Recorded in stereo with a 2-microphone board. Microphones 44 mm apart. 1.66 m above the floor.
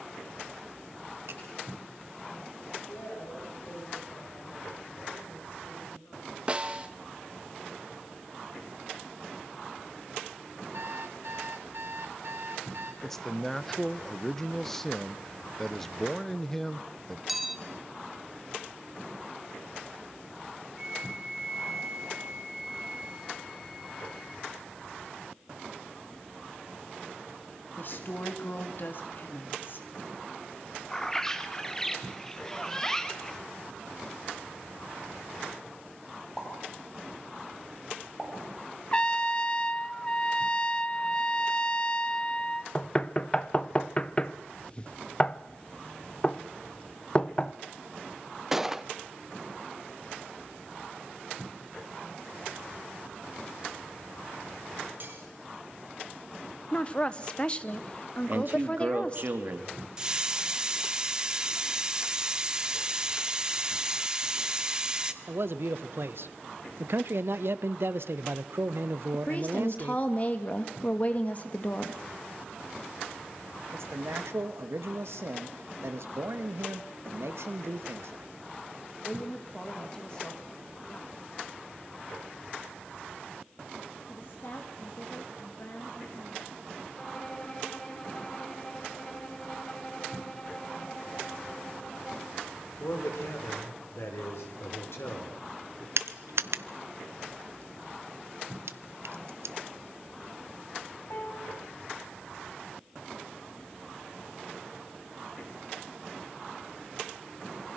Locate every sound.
1.3 s a finger snap: 75° right (ahead or behind), 9 m
2.8 s a woman speaking: 70° left (ahead or behind), 9 m
6.5 s a snare drum: 25° right (ahead or behind), 1.5 m
10.7 s an alarm clock: 65° right (ahead or behind), 2.5 m
13.0 s a man speaking: 5° left (ahead or behind), 0.8 m
17.3 s a bell: 5° right (ahead or behind), 1.4 m
20.8 s a flute: 10° right (ahead or behind), 3 m
27.8 s a woman speaking: 55° left (ahead or behind), 3 m
30.9 s a bird: 10° left (ahead or behind), 1.3 m
36.4 s a pop: centre (ahead or behind), 6.5 m
38.9 s a trumpet: 20° left (ahead or behind), 0.7 m
42.8 s knocking: 25° left (ahead or behind), 0.7 m
48.5 s a gunshot: 10° right (ahead or behind), 0.7 m
55.0 s cutlery clinking: 50° right (ahead or behind), 6 m
56.7 s a woman speaking: 25° left (ahead or behind), 1.2 m
58.3 s a man speaking: 50° right (ahead or behind), 2.5 m
60.0 s a hiss: 20° right (ahead or behind), 1.3 m
65.3 s a man speaking: 65° right (ahead or behind), 0.7 m
69.1 s a woman speaking: 30° left (ahead or behind), 2 m
73.7 s a man speaking: 70° right (ahead or behind), 2 m
79.0 s a woman speaking: 15° left (ahead or behind), 2 m
84.1 s a woman speaking: 50° left (ahead or behind), 2 m
87.0 s a violin: 25° left (ahead or behind), 5.5 m
92.8 s a man speaking: 70° left (ahead or behind), 4.5 m
96.0 s crushing: 70° right (ahead or behind), 0.8 m
101.1 s a piano: 55° left (ahead or behind), 3.5 m